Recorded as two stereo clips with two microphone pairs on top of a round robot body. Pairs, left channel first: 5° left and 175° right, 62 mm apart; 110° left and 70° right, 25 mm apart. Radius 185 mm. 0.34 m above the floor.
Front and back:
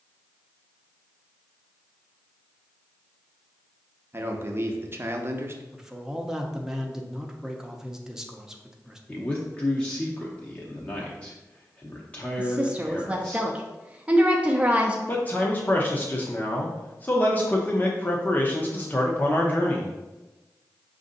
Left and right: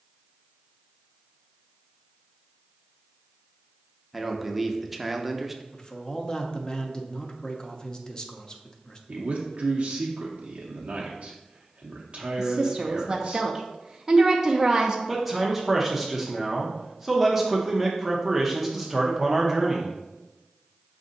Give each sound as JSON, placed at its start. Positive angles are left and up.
{"t": 4.1, "sound": "a man speaking", "azimuth_deg": -165, "distance_m": 0.9}
{"t": 5.7, "sound": "a man speaking", "azimuth_deg": 105, "distance_m": 0.9}
{"t": 9.1, "sound": "a man speaking", "azimuth_deg": -50, "distance_m": 0.9}
{"t": 12.4, "sound": "a woman speaking", "azimuth_deg": -130, "distance_m": 0.8}
{"t": 15.1, "sound": "a man speaking", "azimuth_deg": 25, "distance_m": 0.9}